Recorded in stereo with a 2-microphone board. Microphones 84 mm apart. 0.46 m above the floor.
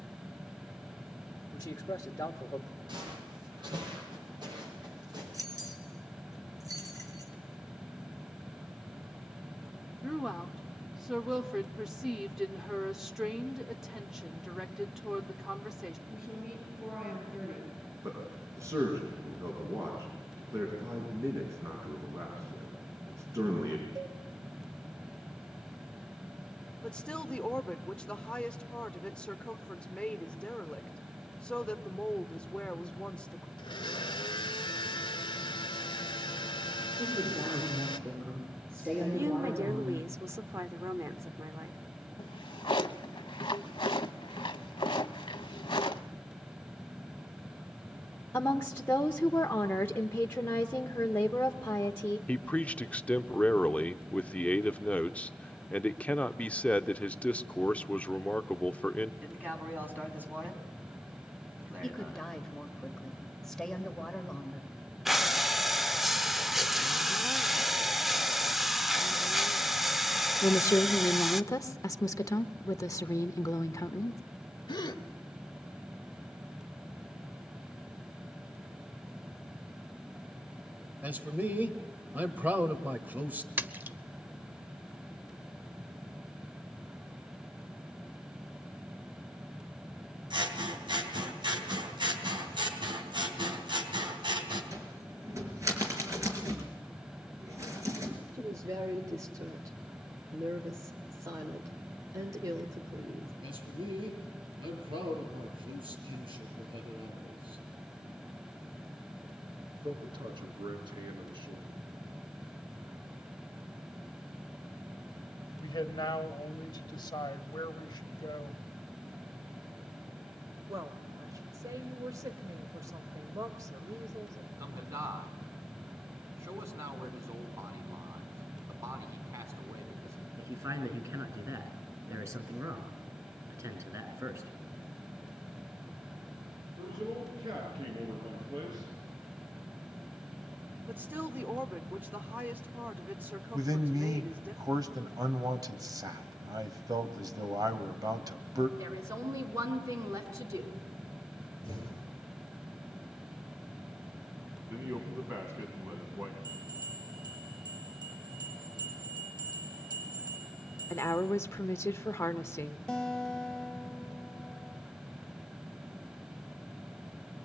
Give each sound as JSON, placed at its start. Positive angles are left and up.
{"t": 1.5, "sound": "a man speaking", "side_deg": 30, "distance_m": 1.4}
{"t": 2.9, "sound": "footsteps", "side_deg": -65, "distance_m": 9.0}
{"t": 5.3, "sound": "keys jangling", "side_deg": -45, "distance_m": 4.0}
{"t": 10.0, "sound": "a woman speaking", "side_deg": -5, "distance_m": 1.0}
{"t": 16.1, "sound": "a woman speaking", "side_deg": -15, "distance_m": 8.5}
{"t": 18.0, "sound": "a man speaking", "side_deg": -35, "distance_m": 5.0}
{"t": 23.9, "sound": "a cowbell", "side_deg": -55, "distance_m": 6.5}
{"t": 26.8, "sound": "a woman speaking", "side_deg": 10, "distance_m": 1.0}
{"t": 33.6, "sound": "a blender", "side_deg": 80, "distance_m": 1.3}
{"t": 37.0, "sound": "a woman speaking", "side_deg": -25, "distance_m": 8.5}
{"t": 39.1, "sound": "a woman speaking", "side_deg": -35, "distance_m": 1.0}
{"t": 42.2, "sound": "a drawer", "side_deg": 85, "distance_m": 0.8}
{"t": 48.3, "sound": "a woman speaking", "side_deg": 25, "distance_m": 1.1}
{"t": 52.3, "sound": "a man speaking", "side_deg": 15, "distance_m": 0.7}
{"t": 59.2, "sound": "a man speaking", "side_deg": -25, "distance_m": 4.0}
{"t": 61.8, "sound": "a woman speaking", "side_deg": 5, "distance_m": 1.8}
{"t": 65.0, "sound": "breathing", "side_deg": -5, "distance_m": 0.7}
{"t": 70.4, "sound": "a woman speaking", "side_deg": 40, "distance_m": 1.1}
{"t": 74.7, "sound": "a gasp", "side_deg": 60, "distance_m": 1.2}
{"t": 81.0, "sound": "a man speaking", "side_deg": -20, "distance_m": 1.8}
{"t": 83.6, "sound": "a splash", "side_deg": -25, "distance_m": 0.8}
{"t": 90.3, "sound": "scissors", "side_deg": -70, "distance_m": 3.5}
{"t": 94.7, "sound": "a cupboard door", "side_deg": -40, "distance_m": 4.5}
{"t": 98.3, "sound": "a woman speaking", "side_deg": -45, "distance_m": 1.7}
{"t": 103.4, "sound": "a man speaking", "side_deg": -85, "distance_m": 7.5}
{"t": 109.7, "sound": "a man speaking", "side_deg": -70, "distance_m": 5.5}
{"t": 115.6, "sound": "a man speaking", "side_deg": 65, "distance_m": 1.6}
{"t": 120.7, "sound": "a woman speaking", "side_deg": -45, "distance_m": 1.6}
{"t": 124.6, "sound": "a man speaking", "side_deg": -40, "distance_m": 4.0}
{"t": 130.4, "sound": "a man speaking", "side_deg": -35, "distance_m": 4.5}
{"t": 136.8, "sound": "a man speaking", "side_deg": -55, "distance_m": 7.0}
{"t": 140.9, "sound": "a woman speaking", "side_deg": -25, "distance_m": 1.4}
{"t": 143.5, "sound": "a man speaking", "side_deg": -50, "distance_m": 2.0}
{"t": 148.8, "sound": "a woman speaking", "side_deg": -45, "distance_m": 4.5}
{"t": 151.6, "sound": "an explosion", "side_deg": -60, "distance_m": 8.0}
{"t": 154.7, "sound": "a man speaking", "side_deg": -30, "distance_m": 2.5}
{"t": 156.4, "sound": "a bell", "side_deg": -60, "distance_m": 10.0}
{"t": 160.9, "sound": "a woman speaking", "side_deg": 30, "distance_m": 1.0}
{"t": 162.9, "sound": "a guitar", "side_deg": 10, "distance_m": 1.3}